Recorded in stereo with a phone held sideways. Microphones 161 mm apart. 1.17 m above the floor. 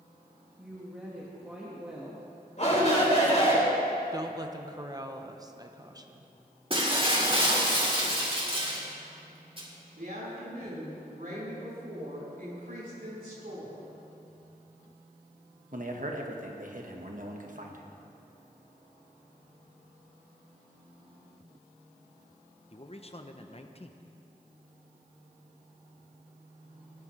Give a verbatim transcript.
You read it quite well. Don't let them corral us, I caution. The afternoon, right before, increased in score. When they had heard everything, they hid him where no one could find him. He will reach London at nineteen.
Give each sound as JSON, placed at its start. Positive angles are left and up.
{"t": 0.6, "sound": "a woman speaking", "side_deg": -5, "distance_m": 1.6}
{"t": 2.6, "sound": "a shout", "side_deg": 45, "distance_m": 4.0}
{"t": 4.1, "sound": "a woman speaking", "side_deg": -25, "distance_m": 0.9}
{"t": 6.7, "sound": "breaking glass", "side_deg": -35, "distance_m": 2.5}
{"t": 9.9, "sound": "a woman speaking", "side_deg": -65, "distance_m": 4.0}
{"t": 15.7, "sound": "a man speaking", "side_deg": -55, "distance_m": 1.5}
{"t": 22.7, "sound": "a man speaking", "side_deg": 40, "distance_m": 0.8}